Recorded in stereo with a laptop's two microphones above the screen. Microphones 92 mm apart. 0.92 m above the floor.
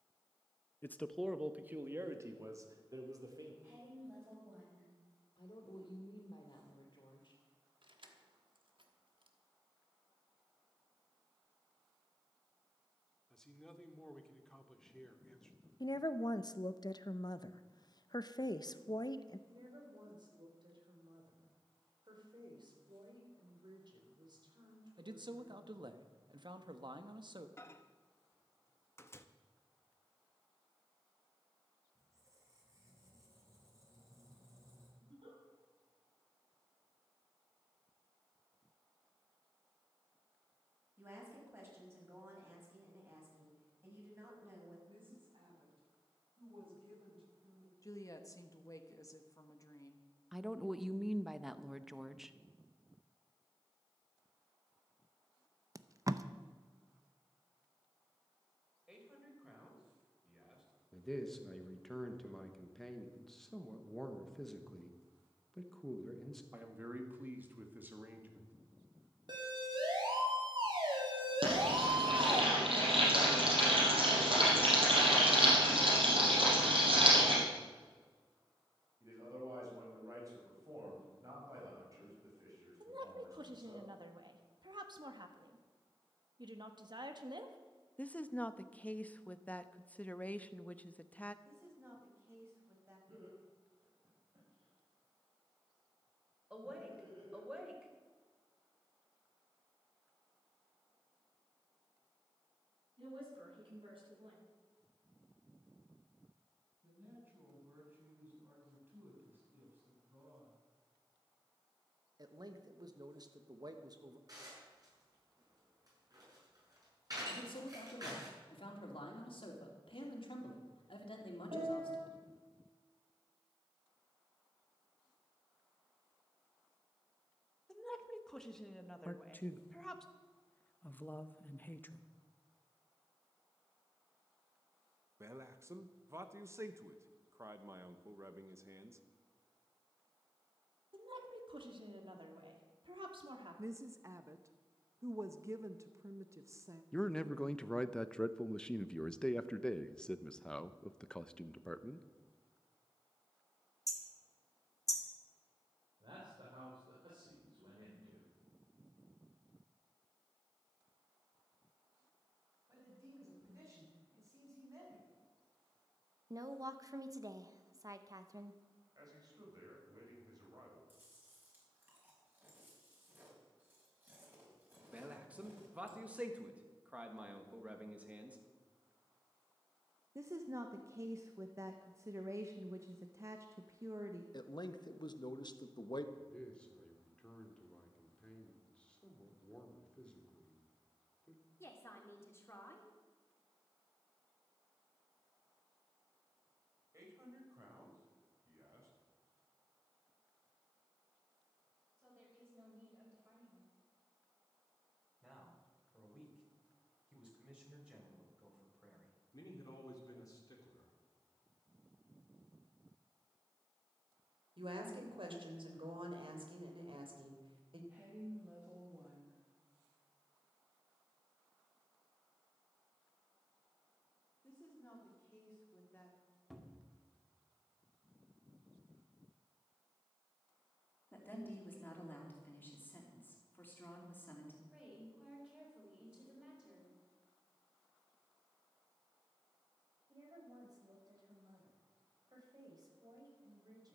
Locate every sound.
0.8 s a man speaking: 25° left (ahead or behind), 0.8 m; by 3.5 s 40° right (ahead or behind), 3 m
3.6 s a woman speaking: 25° right (ahead or behind), 5.5 m
5.4 s a woman speaking: 60° left (ahead or behind), 2.5 m
7.8 s keys jangling: 65° right (ahead or behind), 1.2 m
13.3 s a man speaking: 5° left (ahead or behind), 1.9 m
15.8 s a woman speaking: 45° left (ahead or behind), 0.6 m
19.5 s a woman speaking: 55° right (ahead or behind), 4 m
25.0 s a man speaking: 55° right (ahead or behind), 1.2 m
27.6 s a microwave: 25° left (ahead or behind), 0.6 m
31.9 s a squeak: 35° right (ahead or behind), 5.5 m
35.0 s a giggle: 75° right (ahead or behind), 5 m
41.0 s a woman speaking: 25° right (ahead or behind), 6.5 m
44.9 s a woman speaking: 70° right (ahead or behind), 6.5 m
47.8 s a woman speaking: 35° left (ahead or behind), 1.0 m
50.3 s a woman speaking: 5° right (ahead or behind), 0.5 m
55.8 s tape being pulled: 35° right (ahead or behind), 0.6 m
58.9 s a man speaking: 5° right (ahead or behind), 4.5 m
60.9 s a man speaking: 5° left (ahead or behind), 1.0 m
66.5 s a man speaking: 20° right (ahead or behind), 1.4 m
69.3 s a siren: 55° right (ahead or behind), 3 m
71.4 s frying: 75° right (ahead or behind), 5 m
79.0 s a man speaking: 35° right (ahead or behind), 6.5 m
82.8 s a woman speaking: 55° right (ahead or behind), 1.2 m
88.0 s a woman speaking: 15° left (ahead or behind), 0.8 m
91.5 s a woman speaking: 25° right (ahead or behind), 4.5 m
93.1 s laughter: 60° right (ahead or behind), 5 m
96.5 s a woman speaking: 10° right (ahead or behind), 4 m
103.0 s a woman speaking: 70° right (ahead or behind), 8 m
106.8 s a man speaking: 20° right (ahead or behind), 8 m
112.2 s a man speaking: 45° right (ahead or behind), 1.3 m
114.3 s dishes clattering: 40° right (ahead or behind), 7 m
117.3 s a man speaking: 70° left (ahead or behind), 3 m
121.5 s a piano: 70° right (ahead or behind), 4.5 m
127.7 s a woman speaking: 5° left (ahead or behind), 1.0 m
129.1 s a man speaking: 20° left (ahead or behind), 0.6 m
135.2 s a man speaking: 30° right (ahead or behind), 0.8 m
140.9 s a woman speaking: 65° right (ahead or behind), 1.5 m
143.6 s a woman speaking: 30° right (ahead or behind), 0.8 m
146.9 s a man speaking: 10° left (ahead or behind), 0.6 m
153.9 s hammering: 40° left (ahead or behind), 1.8 m
156.0 s a man speaking: 60° right (ahead or behind), 4 m
162.7 s a man speaking: 35° right (ahead or behind), 5 m
166.3 s a woman speaking: 40° right (ahead or behind), 0.9 m
168.9 s a man speaking: 45° right (ahead or behind), 6 m
170.9 s chewing: 20° right (ahead or behind), 5.5 m
174.9 s a man speaking: 15° right (ahead or behind), 1.3 m
180.2 s a woman speaking: 35° right (ahead or behind), 1.0 m
184.3 s a man speaking: 50° left (ahead or behind), 0.9 m
186.2 s a man speaking: 10° left (ahead or behind), 3 m
191.6 s a woman speaking: 30° left (ahead or behind), 3 m
196.9 s a man speaking: 35° right (ahead or behind), 5 m
202.0 s a woman speaking: 25° right (ahead or behind), 5 m
205.2 s a man speaking: 10° right (ahead or behind), 4 m
209.3 s a man speaking: 40° left (ahead or behind), 3 m
214.6 s a woman speaking: 65° right (ahead or behind), 3 m
217.9 s a woman speaking: 15° right (ahead or behind), 1.6 m
224.4 s a woman speaking: 15° left (ahead or behind), 2.5 m
226.5 s a cupboard door: centre (ahead or behind), 1.8 m
231.1 s a woman speaking: 20° left (ahead or behind), 2.5 m
234.7 s a woman speaking: 10° right (ahead or behind), 4.5 m
240.1 s a woman speaking: 45° right (ahead or behind), 5.5 m